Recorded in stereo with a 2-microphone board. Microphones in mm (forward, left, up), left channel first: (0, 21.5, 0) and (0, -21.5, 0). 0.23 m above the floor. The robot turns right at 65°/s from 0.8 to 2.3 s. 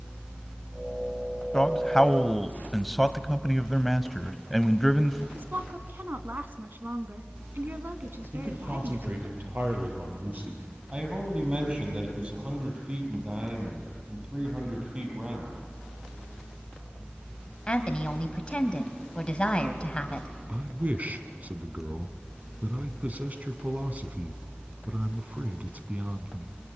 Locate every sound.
1.5 s a man speaking: 20° left (ahead or behind), 1.1 m; by 5.2 s 5° left (ahead or behind), 1.1 m
5.3 s a woman speaking: 50° right (ahead or behind), 1.8 m
8.3 s a man speaking: 45° right (ahead or behind), 5 m
10.9 s a man speaking: 25° right (ahead or behind), 6.5 m
17.7 s a woman speaking: 25° left (ahead or behind), 1.7 m
20.5 s a man speaking: 35° right (ahead or behind), 2.0 m